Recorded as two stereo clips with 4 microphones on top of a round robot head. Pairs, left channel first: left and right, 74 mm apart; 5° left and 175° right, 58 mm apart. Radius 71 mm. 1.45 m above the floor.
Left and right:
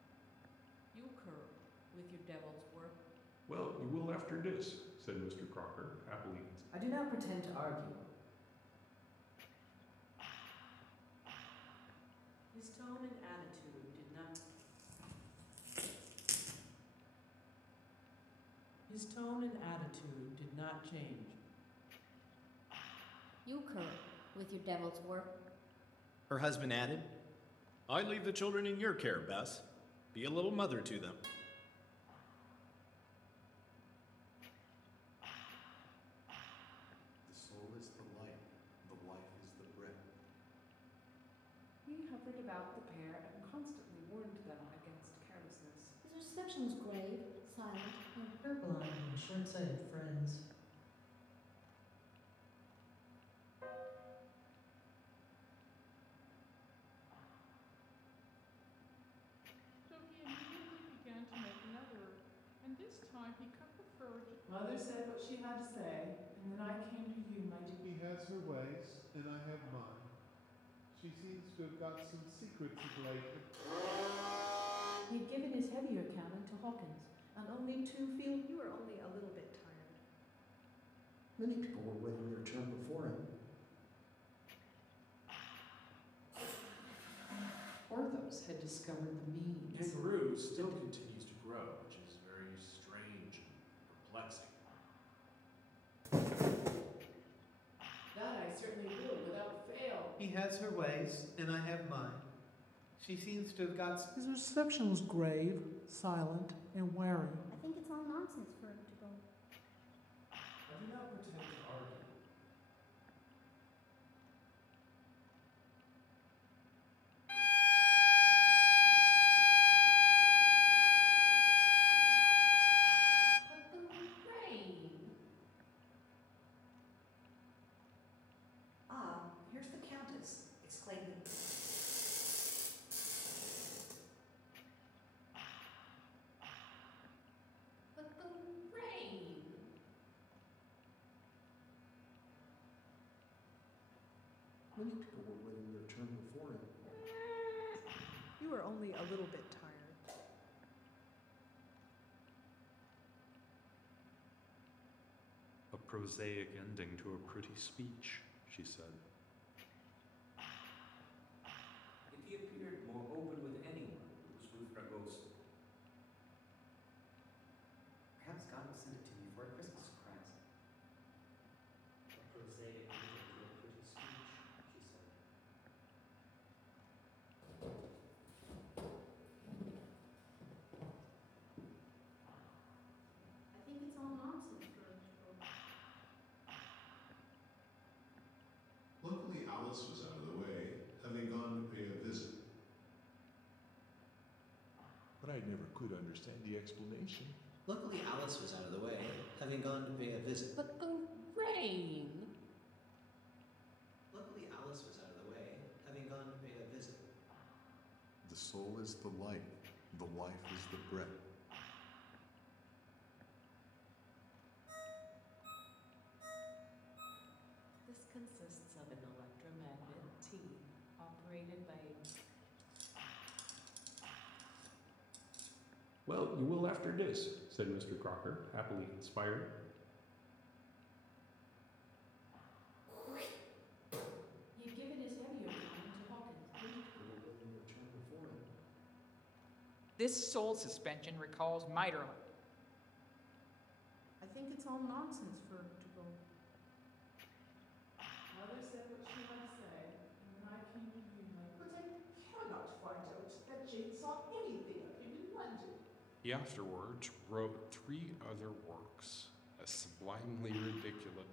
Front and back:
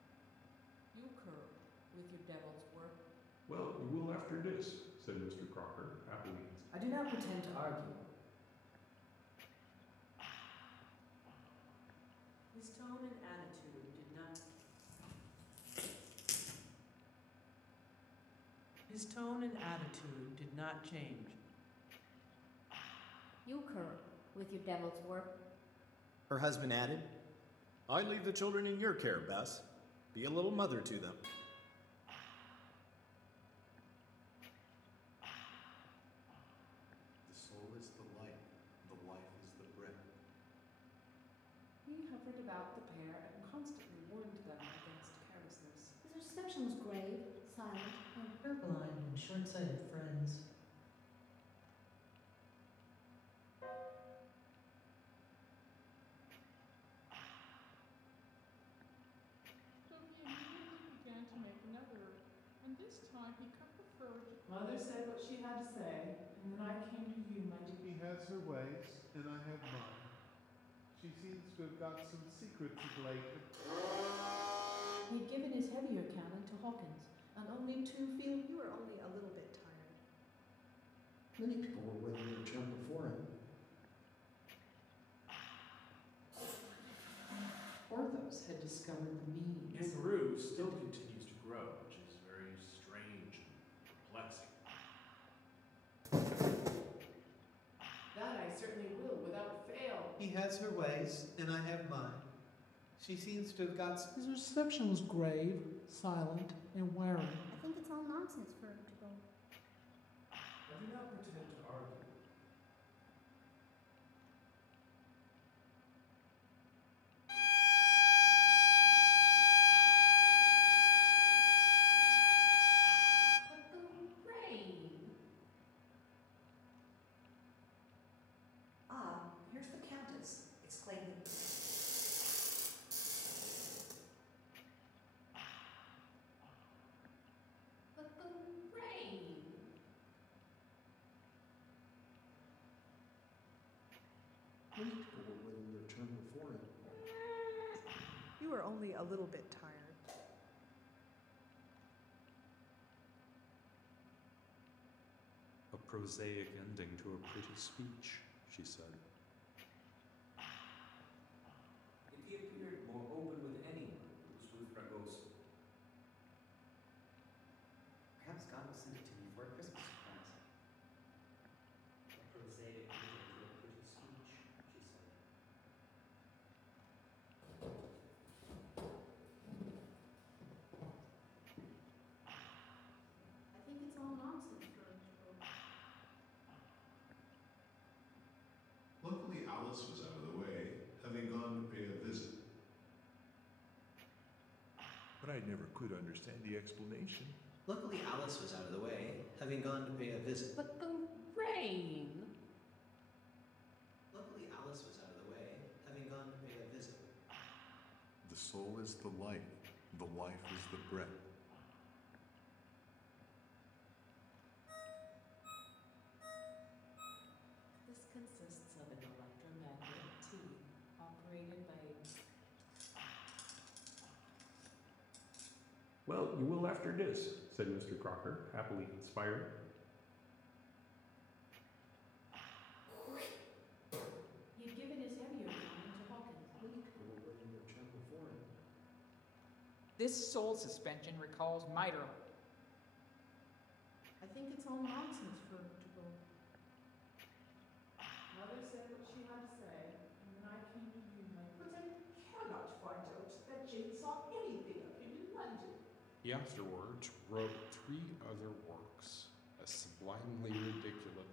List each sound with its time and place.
0.9 s a woman speaking: 170° right, 0.8 m
3.5 s a man speaking: straight ahead, 1.1 m
6.7 s a man speaking: 145° right, 1.8 m
12.5 s a woman speaking: 10° right, 3.5 m
14.3 s tearing paper: 35° right, 1.3 m
18.9 s a woman speaking: 105° left, 1.3 m
23.5 s a woman speaking: 60° right, 0.8 m
26.3 s a man speaking: 175° left, 0.6 m
31.2 s a guitar: 60° right, 1.3 m
37.2 s a man speaking: 45° left, 2.5 m
41.9 s a woman speaking: 160° right, 1.9 m
46.0 s a woman speaking: 85° right, 1.7 m
48.4 s a woman speaking: 35° left, 5 m
53.6 s a piano: 30° right, 2 m
59.9 s a woman speaking: 170° right, 1.1 m
64.5 s a woman speaking: 35° right, 5 m
67.8 s a man speaking: 105° right, 0.8 m
73.5 s a blender: 140° right, 3.5 m
75.1 s a woman speaking: 150° right, 1.2 m
78.5 s a woman speaking: 165° left, 1.4 m
81.4 s a man speaking: 40° right, 2 m
86.3 s a toilet flushing: 155° right, 1.0 m
87.9 s a woman speaking: 5° left, 4.5 m
89.7 s a man speaking: 65° right, 1.8 m
96.0 s crumpling: 145° right, 0.6 m
98.1 s a woman speaking: 90° right, 3.5 m
100.2 s a man speaking: 20° left, 1.7 m
104.2 s a woman speaking: 35° right, 0.7 m
107.5 s a woman speaking: 155° left, 0.7 m
110.7 s a man speaking: 100° right, 5.5 m
117.3 s a violin: 20° left, 0.5 m
123.5 s a woman speaking: 130° right, 3 m
128.9 s a woman speaking: 130° right, 3.5 m
131.2 s crushing: 155° right, 1.8 m
138.0 s a woman speaking: 5° right, 5.5 m
144.8 s a man speaking: 35° left, 1.7 m
146.7 s a cat meowing: 30° left, 0.8 m
148.4 s a woman speaking: 145° left, 0.5 m
150.0 s a pop: 25° right, 4 m
155.7 s a man speaking: 20° left, 0.7 m
162.1 s a man speaking: 150° right, 4 m
168.2 s a man speaking: 30° left, 3 m
172.2 s a man speaking: 115° right, 5 m
177.4 s footsteps: 50° left, 3 m; by 184.2 s 50° right, 3.5 m
183.5 s a woman speaking: 20° right, 4.5 m
189.0 s a man speaking: 75° right, 5 m
195.2 s a man speaking: 135° left, 0.6 m
197.7 s a man speaking: 80° right, 1.5 m
200.6 s a woman speaking: 80° right, 0.8 m
204.1 s a man speaking: 15° right, 4.5 m
208.2 s a man speaking: 55° left, 1.0 m
214.7 s a ringtone: 115° right, 1.5 m
217.9 s a woman speaking: 10° right, 1.9 m
222.0 s tapping: 85° right, 0.9 m
226.1 s a man speaking: 120° right, 0.7 m
232.9 s throat clearing: 15° right, 3.5 m
234.6 s a woman speaking: 75° right, 3 m
236.6 s a man speaking: 115° right, 2 m
240.0 s a woman speaking: 5° right, 0.7 m
244.2 s a woman speaking: 40° right, 1.3 m
248.3 s a woman speaking: 65° right, 6 m
251.6 s a woman speaking: 70° right, 6 m
256.2 s a man speaking: 5° left, 0.8 m